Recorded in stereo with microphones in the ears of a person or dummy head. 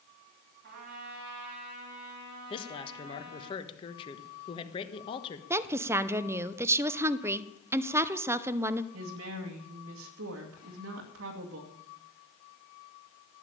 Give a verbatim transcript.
This last remark referred to Gertrude, who had greatly altered. Then Cassandra knew that she was hungry, and sat herself in one of his marrying Miss Thorpe is not probable.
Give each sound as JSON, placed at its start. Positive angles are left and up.
{"t": 0.6, "sound": "a trumpet", "side_deg": -55, "distance_m": 4.0}
{"t": 2.5, "sound": "a woman speaking", "side_deg": 30, "distance_m": 1.3}
{"t": 5.5, "sound": "a woman speaking", "side_deg": -15, "distance_m": 0.6}
{"t": 8.9, "sound": "a woman speaking", "side_deg": -75, "distance_m": 2.0}